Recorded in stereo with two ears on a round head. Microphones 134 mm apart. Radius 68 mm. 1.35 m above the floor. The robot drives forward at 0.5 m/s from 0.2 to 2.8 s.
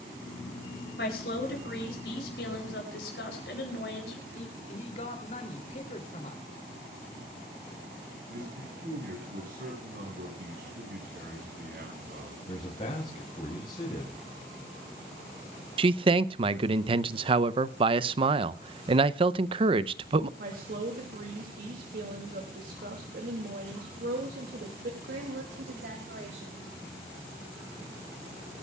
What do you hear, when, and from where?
1.0 s a woman speaking: 70° left (ahead or behind), 8 m; by 4.2 s 75° left (ahead or behind), 8 m
4.3 s a man speaking: 45° left (ahead or behind), 3 m
8.3 s a man speaking: 70° right (ahead or behind), 6 m
12.5 s a man speaking: 35° left (ahead or behind), 5 m
15.8 s a man speaking: 35° right (ahead or behind), 0.7 m
20.4 s a woman speaking: 60° right (ahead or behind), 2.5 m
25.0 s a woman speaking: 90° right, 3.5 m